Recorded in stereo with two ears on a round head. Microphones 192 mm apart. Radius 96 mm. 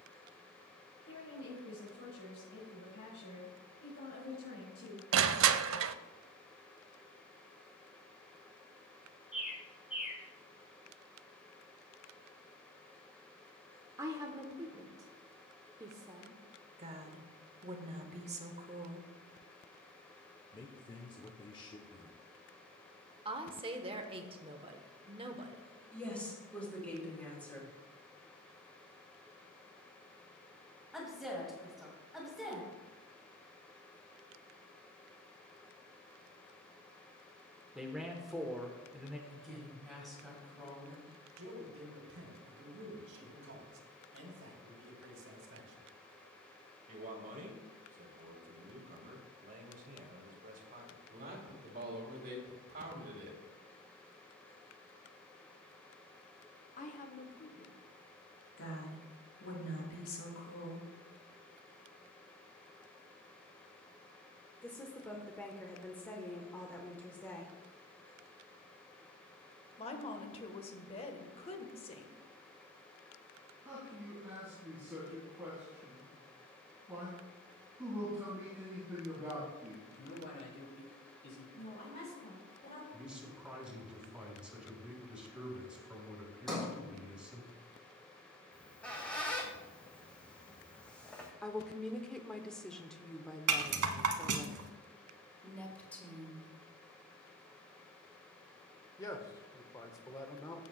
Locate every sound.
1.1 s a woman speaking: 55° left (ahead or behind), 3.5 m
5.1 s crushing: 70° right (ahead or behind), 0.5 m
9.3 s a bird: 5° right (ahead or behind), 4 m
14.0 s a woman speaking: 15° right (ahead or behind), 0.9 m
16.8 s a woman speaking: 35° right (ahead or behind), 1.3 m
20.5 s a man speaking: 20° left (ahead or behind), 0.9 m
23.2 s a woman speaking: 25° right (ahead or behind), 1.0 m
25.9 s a woman speaking: 5° left (ahead or behind), 4.5 m
30.9 s a woman speaking: centre (ahead or behind), 2 m
37.8 s a man speaking: centre (ahead or behind), 0.9 m
39.3 s a woman speaking: centre (ahead or behind), 5 m
41.4 s a man speaking: 65° right (ahead or behind), 2.5 m
46.9 s a man speaking: 40° right (ahead or behind), 1.8 m
51.1 s a man speaking: 45° right (ahead or behind), 2.5 m
56.8 s a woman speaking: 35° left (ahead or behind), 0.9 m
58.6 s a woman speaking: 75° left (ahead or behind), 4 m
64.6 s a woman speaking: 10° left (ahead or behind), 1.0 m
69.8 s a woman speaking: 30° left (ahead or behind), 1.2 m
73.7 s a man speaking: 10° right (ahead or behind), 2.5 m
79.9 s a man speaking: 55° left (ahead or behind), 4.5 m
81.5 s a woman speaking: 35° left (ahead or behind), 3 m
82.9 s a man speaking: 5° right (ahead or behind), 4.5 m
86.5 s a sliding door: 5° left (ahead or behind), 5 m
88.5 s a squeak: 5° left (ahead or behind), 2.5 m
91.4 s a woman speaking: 5° left (ahead or behind), 0.8 m
93.5 s a rattle: 85° right, 1.2 m
95.4 s a woman speaking: 5° left (ahead or behind), 1.9 m
99.0 s a man speaking: 15° left (ahead or behind), 1.1 m